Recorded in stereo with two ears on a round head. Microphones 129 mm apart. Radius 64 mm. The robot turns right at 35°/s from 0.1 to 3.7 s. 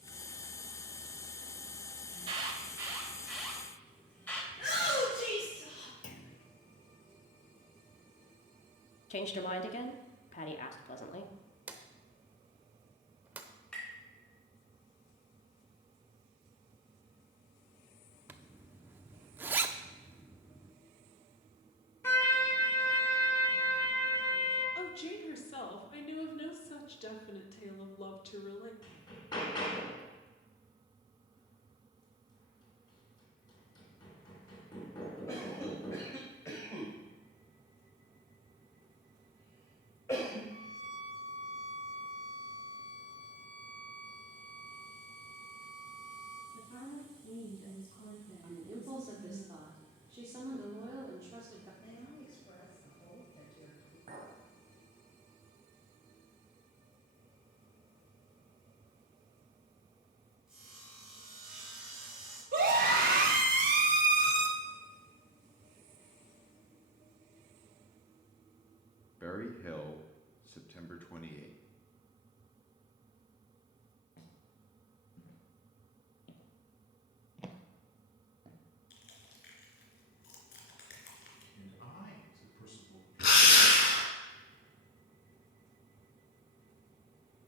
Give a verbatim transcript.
Changed her mind again? Patty asked pleasantly. Of Jane herself, I knew of no such definite tale of love to relate. On the impulse of this thought, she summoned a loyal and trusted guide. May I express the hope that your Berry Hill, September twenty-eighth.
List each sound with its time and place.
2.1 s an alarm: 40° right (ahead or behind), 2 m; by 4.4 s 10° left (ahead or behind), 2 m
4.5 s a shout: 55° left (ahead or behind), 2.5 m
6.0 s a clunk: 55° left (ahead or behind), 0.9 m
9.1 s a woman speaking: 50° left (ahead or behind), 1.0 m
11.7 s a drawer: 10° right (ahead or behind), 0.9 m
13.7 s tapping: 5° left (ahead or behind), 2.5 m
18.3 s a zipper: 15° right (ahead or behind), 0.6 m
22.0 s a trumpet: 15° left (ahead or behind), 1.2 m
24.8 s a woman speaking: 45° left (ahead or behind), 1.6 m
28.8 s hammering: 30° left (ahead or behind), 2.5 m
35.3 s a cough: 20° left (ahead or behind), 4 m
40.5 s a violin: 85° left, 3.5 m
46.5 s a woman speaking: 45° left (ahead or behind), 5.5 m
48.4 s a woman speaking: 25° right (ahead or behind), 1.9 m
51.8 s a woman speaking: 35° left (ahead or behind), 2.5 m
54.1 s a clink: 45° right (ahead or behind), 2.5 m
60.5 s sawing: 5° right (ahead or behind), 3.5 m
62.5 s a scream: 70° right (ahead or behind), 3.5 m
69.2 s a man speaking: 10° left (ahead or behind), 0.9 m
74.2 s footsteps: 70° left (ahead or behind), 3.5 m; by 78.6 s 40° right (ahead or behind), 2.0 m
78.9 s crushing: 75° left (ahead or behind), 2.5 m
81.5 s a man speaking: 80° left, 4.5 m
83.2 s a drill: 75° left (ahead or behind), 2.5 m